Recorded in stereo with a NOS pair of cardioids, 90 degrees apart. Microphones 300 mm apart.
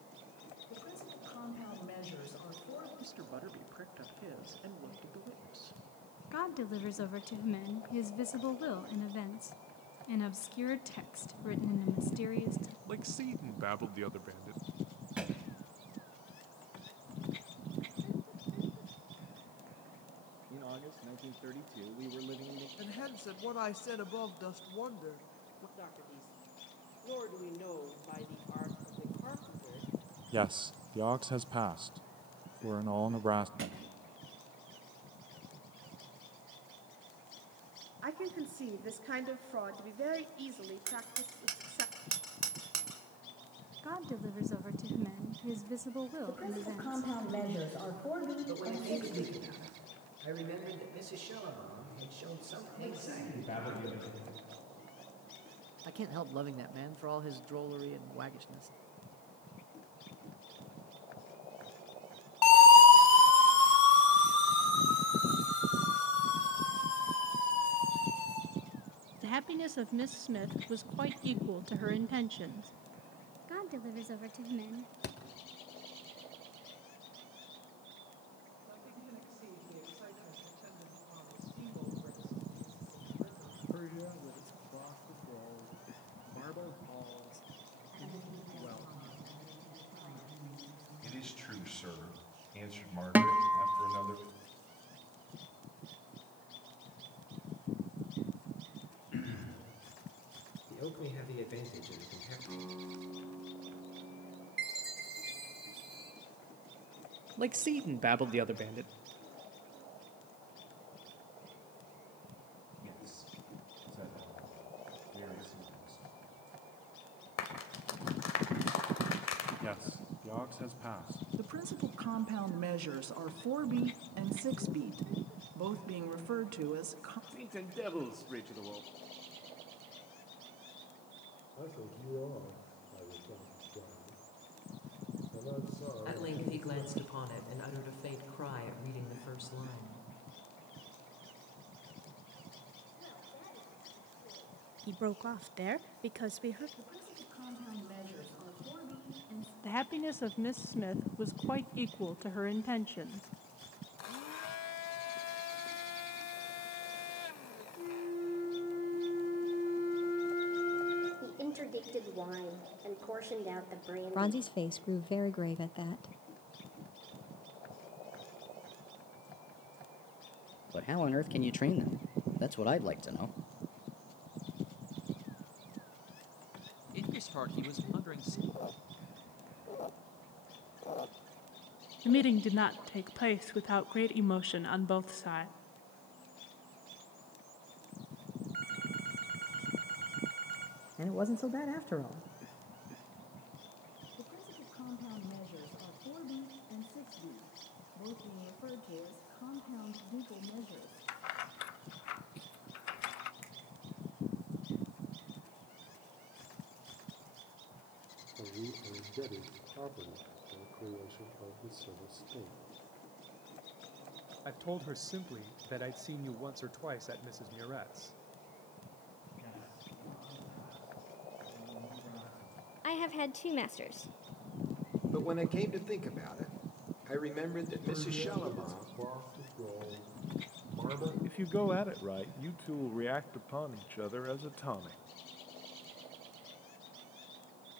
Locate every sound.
0.7 s a woman speaking: 65° left, 5 m
3.0 s a woman speaking: 50° right, 2.5 m
6.3 s a woman speaking: 65° left, 1.0 m
12.8 s a man speaking: 70° right, 0.7 m
15.2 s a thud: 5° right, 2 m
20.5 s a man speaking: 40° right, 0.9 m
22.8 s a woman speaking: 55° left, 1.2 m
25.8 s a man speaking: 25° left, 3 m
30.3 s a man speaking: 15° right, 0.5 m
33.6 s a thud: 45° right, 2 m
38.0 s a woman speaking: 40° right, 1.8 m
40.9 s hammering: 60° right, 3 m
43.8 s a woman speaking: 10° right, 1.1 m
46.3 s a woman speaking: 5° left, 5.5 m
48.5 s a man speaking: 55° right, 5 m
52.8 s a man speaking: 25° left, 7.5 m
55.9 s a man speaking: 50° right, 0.9 m
62.4 s a siren: 70° left, 7.5 m
69.2 s a woman speaking: 45° right, 0.7 m
73.5 s a woman speaking: 30° right, 0.7 m
75.0 s a thud: 35° left, 2.0 m
78.7 s a woman speaking: 55° right, 5 m
83.7 s a man speaking: 40° left, 1.8 m
87.9 s a woman speaking: 45° right, 10 m
91.0 s a man speaking: straight ahead, 6 m
93.2 s a guitar: 5° right, 1.0 m
99.1 s throat clearing: 55° left, 7.5 m
100.7 s a man speaking: 40° left, 4 m
102.5 s a guitar: 5° left, 4.5 m
104.6 s a chime: 35° right, 4 m
107.4 s a man speaking: 25° right, 0.9 m
112.8 s a man speaking: 15° right, 9 m
117.4 s a clap: 60° left, 3 m
119.6 s a man speaking: 5° right, 2 m
121.4 s a woman speaking: 70° right, 1.8 m
127.3 s a man speaking: straight ahead, 1.4 m
131.6 s a man speaking: 25° left, 4 m
136.1 s a woman speaking: 55° left, 3.5 m
142.9 s a woman speaking: 40° left, 4.5 m
144.9 s a woman speaking: 40° right, 0.6 m
146.8 s a woman speaking: 5° right, 10 m
149.6 s a woman speaking: 10° left, 0.7 m
154.0 s a blender: 60° left, 0.7 m
157.8 s a flute: 30° left, 2.5 m
161.2 s a woman speaking: 10° right, 3 m
164.1 s a woman speaking: 15° left, 0.5 m
170.7 s a man speaking: 25° left, 0.7 m
176.9 s a man speaking: 70° left, 0.9 m
178.5 s a squeak: 25° left, 0.5 m
182.1 s a woman speaking: 45° left, 0.7 m
188.5 s a phone ringing: 30° right, 2 m
191.0 s a man speaking: 10° left, 1.1 m
194.2 s a woman speaking: 65° left, 1.9 m
201.1 s keys jangling: 65° left, 0.6 m
203.4 s a finger snap: 10° left, 3.5 m
208.4 s a man speaking: 15° right, 2.5 m
214.4 s a man speaking: 10° right, 0.9 m
219.4 s a man speaking: 35° left, 9.5 m
222.8 s a woman speaking: 25° left, 0.6 m
225.1 s a man speaking: 5° left, 2.5 m
227.8 s a man speaking: 20° right, 4.5 m
231.2 s a man speaking: 5° left, 0.8 m